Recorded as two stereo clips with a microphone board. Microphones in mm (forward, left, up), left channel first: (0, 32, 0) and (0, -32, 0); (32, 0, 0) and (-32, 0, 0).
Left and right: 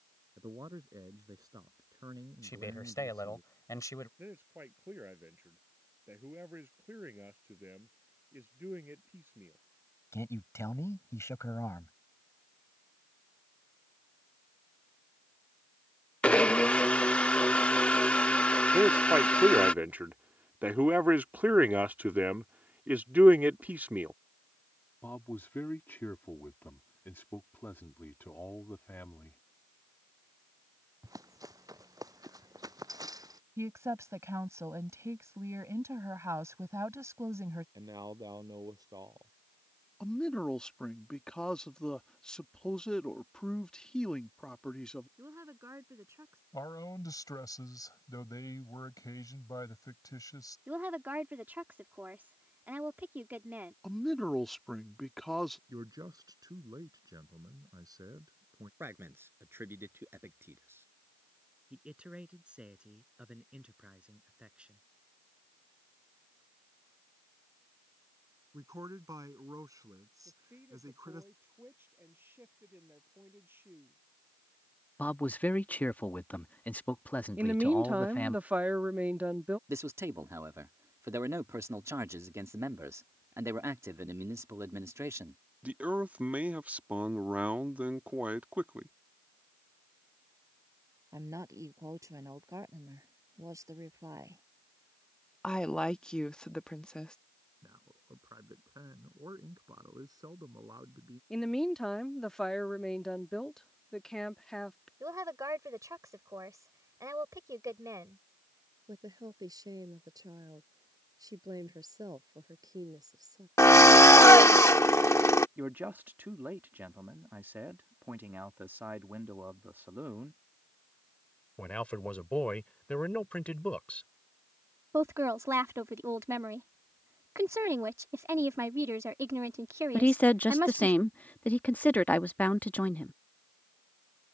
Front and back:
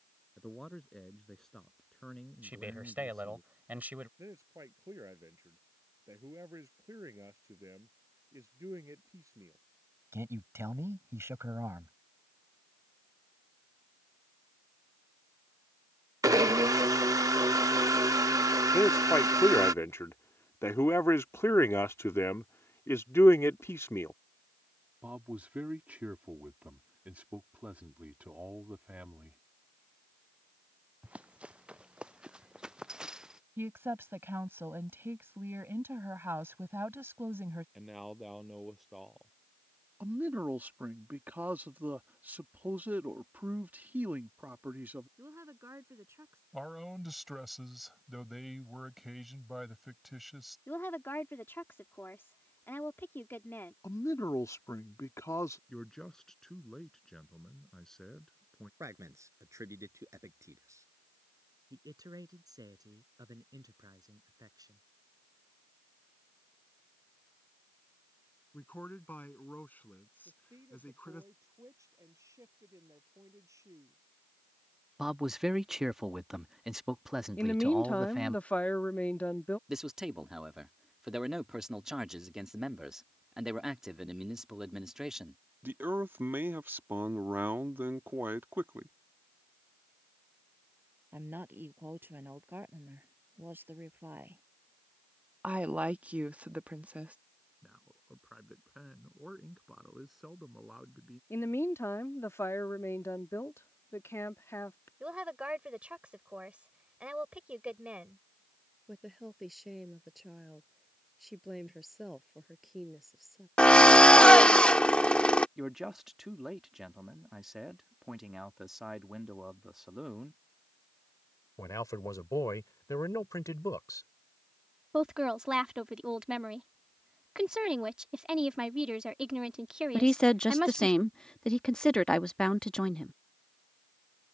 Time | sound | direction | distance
0.4 | a man speaking | 85° right | ?
2.4 | a man speaking | 115° left | ?
4.2 | a man speaking | 145° right | ?
10.1 | a man speaking | 130° left | ?
16.2 | a blender | 160° left | ?
18.7 | a man speaking | 35° right | ?
25.0 | a man speaking | 125° left | ?
31.0 | running footsteps | 110° right | ?
33.6 | a woman speaking | 130° right | ?
37.8 | a man speaking | 95° right | ?
40.0 | a man speaking | 155° left | ?
45.2 | a woman speaking | 135° right | ?
46.5 | a man speaking | 90° left | ?
50.7 | a woman speaking | 40° right | ?
53.8 | a man speaking | 5° left | ?
55.7 | a man speaking | 85° right | ?
58.8 | a man speaking | 140° right | ?
61.7 | a man speaking | 165° right | ?
68.5 | a man speaking | 65° right | ?
70.2 | a woman speaking | 145° right | ?
75.0 | a man speaking | 100° left | ?
77.4 | a woman speaking | 50° right | ?
79.7 | a man speaking | 100° right | ?
85.6 | a man speaking | 140° right | ?
91.1 | a woman speaking | 125° right | ?
95.4 | a woman speaking | 145° left | ?
97.6 | a man speaking | 95° right | ?
101.3 | a woman speaking | 10° left | ?
105.0 | a woman speaking | 110° right | ?
108.9 | a woman speaking | 95° right | ?
113.6 | a drill | 70° left | ?
115.6 | a man speaking | 100° right | ?
121.6 | a man speaking | 20° left | ?
124.9 | a woman speaking | 105° right | ?
129.9 | a woman speaking | 60° left | ?